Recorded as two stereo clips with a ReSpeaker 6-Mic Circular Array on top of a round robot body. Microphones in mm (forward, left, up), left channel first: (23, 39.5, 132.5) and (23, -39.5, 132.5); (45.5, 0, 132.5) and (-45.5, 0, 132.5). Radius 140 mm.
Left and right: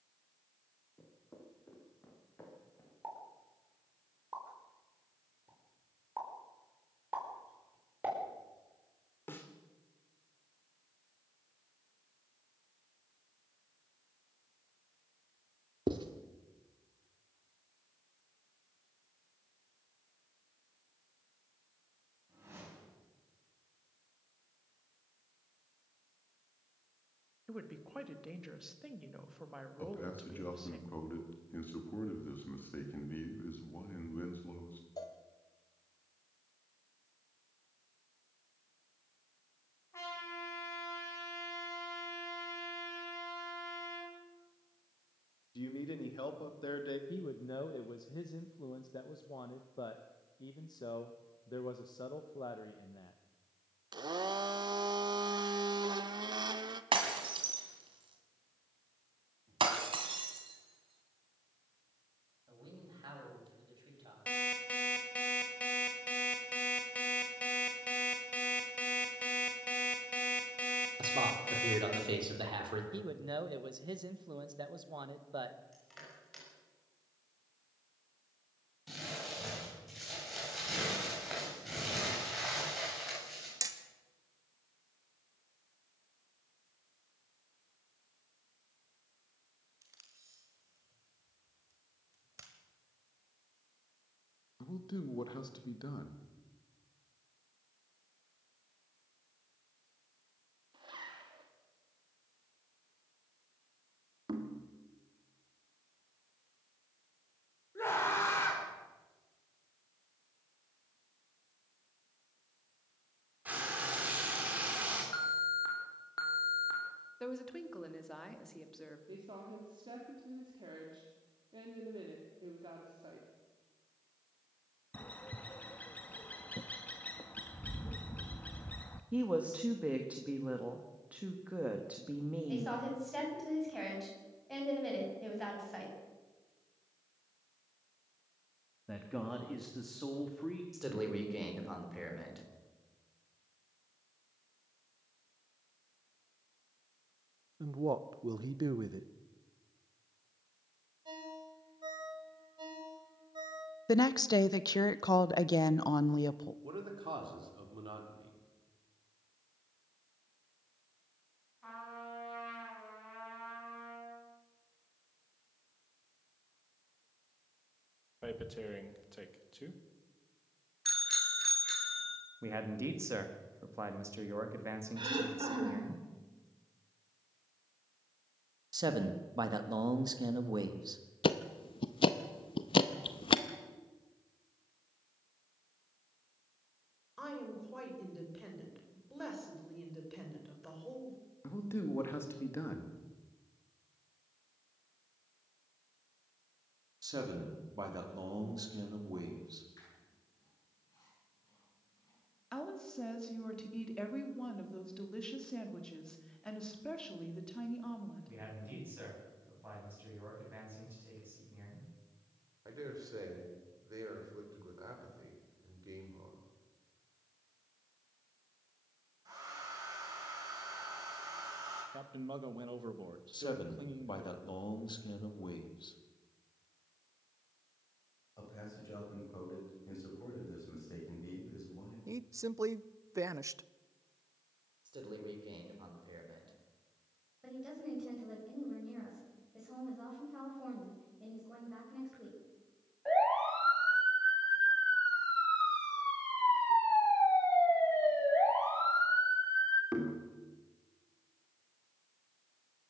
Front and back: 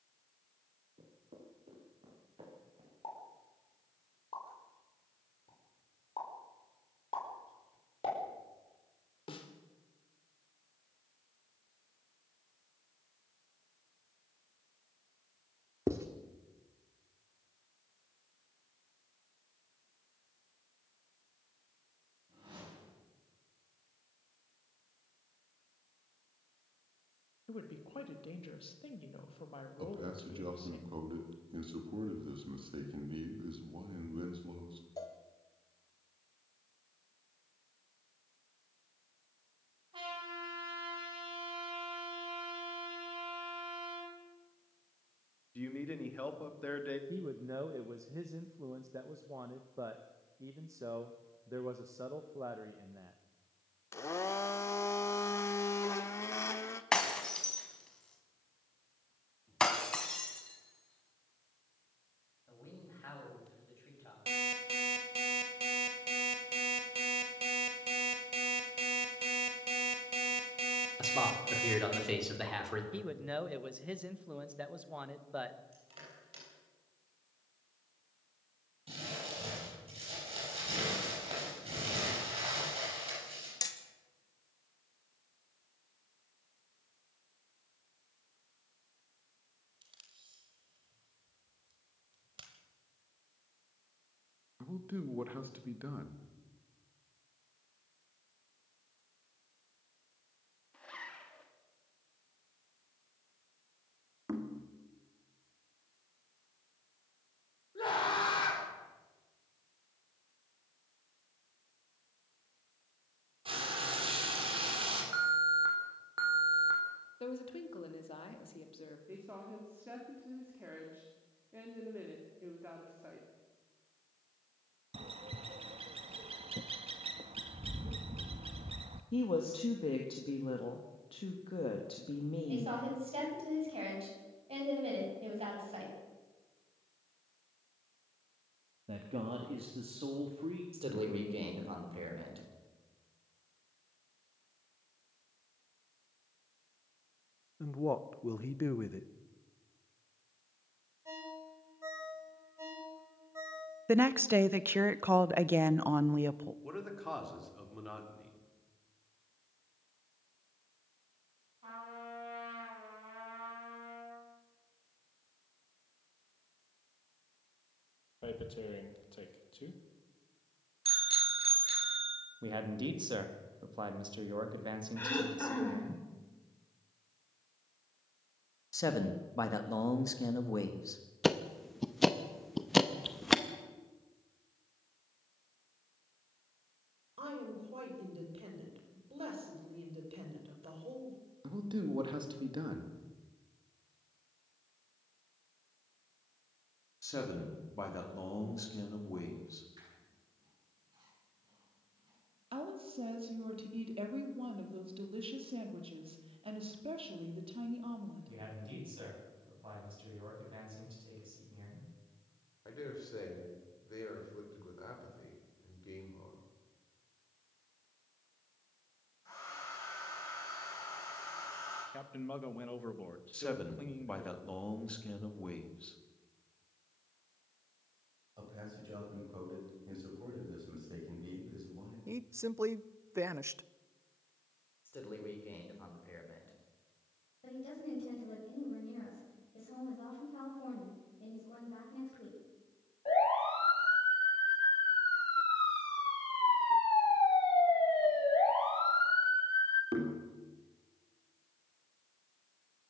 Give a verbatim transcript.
It would be quite a dangerous thing, you know, for my A roller to passage do the often same. quoted in support of this mistaken view is one in Winslow's Do you need any help up there, Dave? He would know it was his influence that was wanted, but, even so, there was a subtle flattery in that. The wind howled through the treetops. A smile appeared on the face of the half-breed. He would know it was his influence that was wanted, but I will do what has to be done. There was a twinkle in his eye as he observed. They saw him step into his carriage, and in a minute it was out of sight. He was too big to be little, too good to be They mean. saw him step into his carriage, and in a minute it was out of sight. That God is the sole free steadily regained upon the pyramid. And what will he do with it? The next day the curate called again on Leopold. What are the causes of monotony? Puppeteering, take two. We had indeed, sir, replied Mister Yorke, advancing to take the same hearing. Seven, by that long scan of waves. I am quite independent, blessedly independent of the whole. I will do what has to be done. Seven, by that long scan of waves. Alice says you are to eat every one of those delicious sandwiches, and especially the tiny omelette. We had indeed, sir, replied Mister Yorke, advancing to take a seat near him. I dare say they are afflicted with apathy and game hog. Captain Mugga went overboard. Seven, clean by that long scan of waves. A passage often quoted in support of this mistaken view is one. He simply vanished. Steadily regained upon the pyramid. But he doesn't intend to live anywhere near us. His home is off in California, and he's going back next week.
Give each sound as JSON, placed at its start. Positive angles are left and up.
{"t": 1.0, "sound": "footsteps", "azimuth_deg": 165, "distance_m": 4.5}
{"t": 3.0, "sound": "a pop", "azimuth_deg": -20, "distance_m": 5.5}
{"t": 9.3, "sound": "a snare drum", "azimuth_deg": 25, "distance_m": 2.0}
{"t": 15.9, "sound": "writing", "azimuth_deg": -120, "distance_m": 1.0}
{"t": 22.3, "sound": "a whoosh", "azimuth_deg": -150, "distance_m": 7.5}
{"t": 27.5, "sound": "a woman speaking", "azimuth_deg": -5, "distance_m": 2.0}
{"t": 29.8, "sound": "a man speaking", "azimuth_deg": 155, "distance_m": 2.5}
{"t": 35.0, "sound": "a cowbell", "azimuth_deg": 55, "distance_m": 1.3}
{"t": 39.9, "sound": "a trumpet", "azimuth_deg": 145, "distance_m": 4.5}
{"t": 45.5, "sound": "a man speaking", "azimuth_deg": 75, "distance_m": 2.0}
{"t": 47.1, "sound": "a man speaking", "azimuth_deg": 125, "distance_m": 0.8}
{"t": 53.9, "sound": "a blender", "azimuth_deg": -60, "distance_m": 0.9}
{"t": 56.9, "sound": "breaking glass", "azimuth_deg": -85, "distance_m": 1.9}
{"t": 62.5, "sound": "a man speaking", "azimuth_deg": -65, "distance_m": 8.5}
{"t": 64.3, "sound": "an alarm clock", "azimuth_deg": 165, "distance_m": 2.5}
{"t": 71.0, "sound": "a man speaking", "azimuth_deg": -95, "distance_m": 3.5}
{"t": 72.9, "sound": "a man speaking", "azimuth_deg": -105, "distance_m": 1.4}
{"t": 75.7, "sound": "crushing", "azimuth_deg": 175, "distance_m": 7.5}
{"t": 78.9, "sound": "crumpling", "azimuth_deg": 180, "distance_m": 8.5}
{"t": 83.6, "sound": "hammering", "azimuth_deg": -45, "distance_m": 1.9}
{"t": 89.8, "sound": "tape being pulled", "azimuth_deg": -145, "distance_m": 1.5}
{"t": 94.6, "sound": "a man speaking", "azimuth_deg": 110, "distance_m": 1.7}
{"t": 100.7, "sound": "a zipper", "azimuth_deg": -80, "distance_m": 2.5}
{"t": 104.3, "sound": "knocking", "azimuth_deg": -120, "distance_m": 2.0}
{"t": 107.8, "sound": "a scream", "azimuth_deg": 30, "distance_m": 5.0}
{"t": 113.5, "sound": "frying", "azimuth_deg": -160, "distance_m": 3.5}
{"t": 115.1, "sound": "an alarm", "azimuth_deg": 130, "distance_m": 3.5}
{"t": 117.2, "sound": "a woman speaking", "azimuth_deg": 5, "distance_m": 2.5}
{"t": 119.1, "sound": "a woman speaking", "azimuth_deg": -115, "distance_m": 2.5}
{"t": 124.9, "sound": "a bird", "azimuth_deg": 165, "distance_m": 0.5}
{"t": 129.1, "sound": "a woman speaking", "azimuth_deg": -15, "distance_m": 1.7}
{"t": 132.5, "sound": "a woman speaking", "azimuth_deg": 180, "distance_m": 7.5}
{"t": 138.9, "sound": "a man speaking", "azimuth_deg": 180, "distance_m": 1.7}
{"t": 140.7, "sound": "a man speaking", "azimuth_deg": -175, "distance_m": 4.0}
{"t": 147.6, "sound": "a man speaking", "azimuth_deg": -65, "distance_m": 0.8}
{"t": 151.1, "sound": "a ringtone", "azimuth_deg": -120, "distance_m": 4.5}
{"t": 153.9, "sound": "a woman speaking", "azimuth_deg": 115, "distance_m": 0.7}
{"t": 156.6, "sound": "a man speaking", "azimuth_deg": -95, "distance_m": 3.5}
{"t": 161.6, "sound": "a trumpet", "azimuth_deg": 175, "distance_m": 8.5}
{"t": 168.2, "sound": "tearing paper", "azimuth_deg": -5, "distance_m": 1.9}
{"t": 170.8, "sound": "a bicycle bell", "azimuth_deg": 175, "distance_m": 3.5}
{"t": 172.4, "sound": "a man speaking", "azimuth_deg": -145, "distance_m": 1.7}
{"t": 175.0, "sound": "throat clearing", "azimuth_deg": -70, "distance_m": 3.0}
{"t": 178.7, "sound": "a man speaking", "azimuth_deg": -55, "distance_m": 1.4}
{"t": 181.2, "sound": "ticking", "azimuth_deg": 90, "distance_m": 0.6}
{"t": 187.2, "sound": "a woman speaking", "azimuth_deg": 180, "distance_m": 5.0}
{"t": 191.4, "sound": "a man speaking", "azimuth_deg": 150, "distance_m": 2.5}
{"t": 197.0, "sound": "a man speaking", "azimuth_deg": -55, "distance_m": 3.5}
{"t": 199.8, "sound": "a squeak", "azimuth_deg": 140, "distance_m": 8.5}
{"t": 202.5, "sound": "a woman speaking", "azimuth_deg": 170, "distance_m": 3.0}
{"t": 208.3, "sound": "a man speaking", "azimuth_deg": -155, "distance_m": 10.0}
{"t": 212.7, "sound": "a man speaking", "azimuth_deg": -50, "distance_m": 4.5}
{"t": 219.2, "sound": "a hair dryer", "azimuth_deg": -50, "distance_m": 9.5}
{"t": 221.9, "sound": "a man speaking", "azimuth_deg": -75, "distance_m": 1.5}
{"t": 223.3, "sound": "a man speaking", "azimuth_deg": 75, "distance_m": 2.5}
{"t": 228.4, "sound": "a man speaking", "azimuth_deg": 140, "distance_m": 7.0}
{"t": 232.1, "sound": "a woman speaking", "azimuth_deg": -125, "distance_m": 0.6}
{"t": 234.8, "sound": "a man speaking", "azimuth_deg": -70, "distance_m": 3.5}
{"t": 237.4, "sound": "a woman speaking", "azimuth_deg": -5, "distance_m": 6.0}
{"t": 243.1, "sound": "a siren", "azimuth_deg": 5, "distance_m": 7.5}
{"t": 249.9, "sound": "knocking", "azimuth_deg": -165, "distance_m": 3.0}